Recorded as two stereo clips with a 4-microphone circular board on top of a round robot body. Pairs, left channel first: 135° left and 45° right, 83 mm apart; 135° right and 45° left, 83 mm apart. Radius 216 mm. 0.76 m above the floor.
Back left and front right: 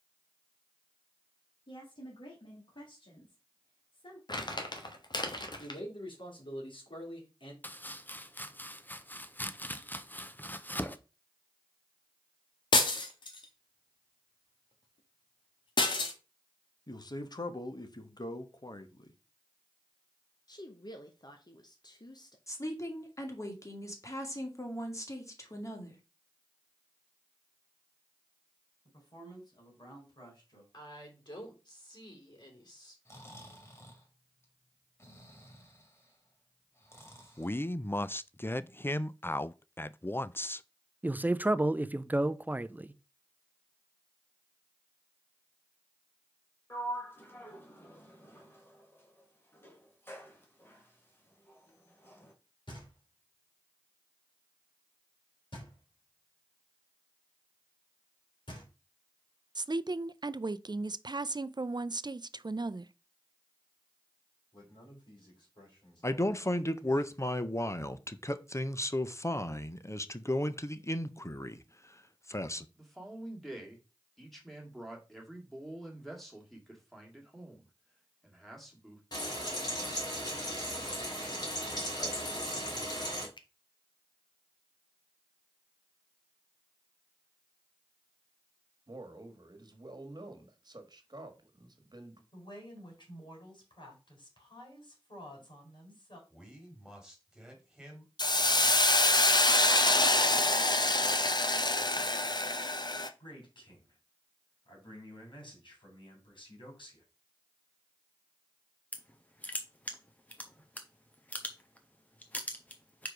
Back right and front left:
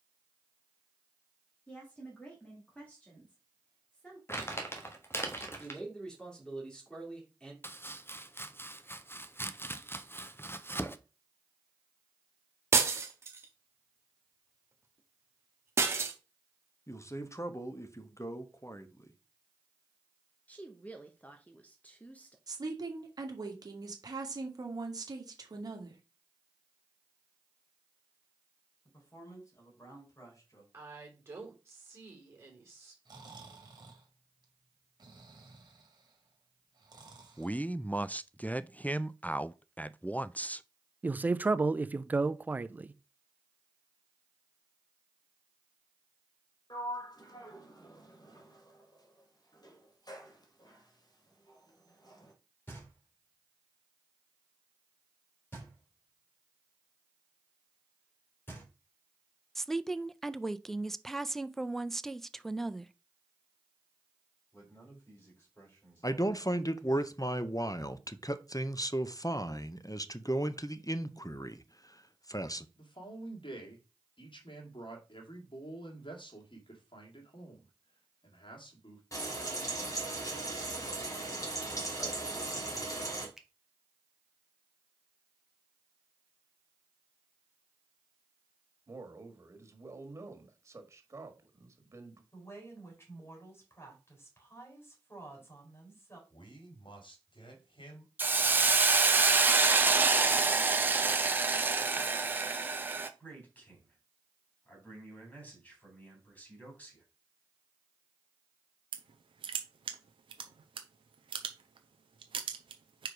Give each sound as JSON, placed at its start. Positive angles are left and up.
{"t": 1.7, "sound": "a woman speaking", "azimuth_deg": 150, "distance_m": 2.0}
{"t": 4.3, "sound": "crumpling", "azimuth_deg": 165, "distance_m": 1.5}
{"t": 5.6, "sound": "a man speaking", "azimuth_deg": 145, "distance_m": 3.0}
{"t": 7.6, "sound": "chopping", "azimuth_deg": -170, "distance_m": 0.8}
{"t": 12.7, "sound": "breaking glass", "azimuth_deg": 105, "distance_m": 0.6}
{"t": 16.9, "sound": "a man speaking", "azimuth_deg": 170, "distance_m": 1.1}
{"t": 20.5, "sound": "a woman speaking", "azimuth_deg": 155, "distance_m": 1.2}
{"t": 22.5, "sound": "a woman speaking", "azimuth_deg": 85, "distance_m": 2.0}
{"t": 28.9, "sound": "a man speaking", "azimuth_deg": 175, "distance_m": 3.5}
{"t": 30.7, "sound": "a woman speaking", "azimuth_deg": 105, "distance_m": 3.0}
{"t": 33.0, "sound": "snoring", "azimuth_deg": 80, "distance_m": 2.5}
{"t": 37.4, "sound": "a man speaking", "azimuth_deg": 170, "distance_m": 0.5}
{"t": 41.0, "sound": "a man speaking", "azimuth_deg": 0, "distance_m": 0.7}
{"t": 46.7, "sound": "a sliding door", "azimuth_deg": -165, "distance_m": 2.0}
{"t": 52.7, "sound": "knocking", "azimuth_deg": 160, "distance_m": 3.5}
{"t": 59.5, "sound": "a woman speaking", "azimuth_deg": -50, "distance_m": 0.6}
{"t": 64.5, "sound": "a man speaking", "azimuth_deg": 160, "distance_m": 3.5}
{"t": 66.0, "sound": "a man speaking", "azimuth_deg": -170, "distance_m": 0.7}
{"t": 72.8, "sound": "a man speaking", "azimuth_deg": -135, "distance_m": 2.5}
{"t": 79.1, "sound": "frying", "azimuth_deg": 175, "distance_m": 3.0}
{"t": 83.4, "sound": "a finger snap", "azimuth_deg": 130, "distance_m": 1.1}
{"t": 88.9, "sound": "a man speaking", "azimuth_deg": -10, "distance_m": 1.6}
{"t": 92.3, "sound": "a woman speaking", "azimuth_deg": 165, "distance_m": 4.0}
{"t": 96.3, "sound": "a man speaking", "azimuth_deg": -130, "distance_m": 3.0}
{"t": 98.2, "sound": "a hiss", "azimuth_deg": 110, "distance_m": 0.9}
{"t": 103.2, "sound": "a man speaking", "azimuth_deg": 155, "distance_m": 3.5}
{"t": 108.9, "sound": "crushing", "azimuth_deg": 60, "distance_m": 0.5}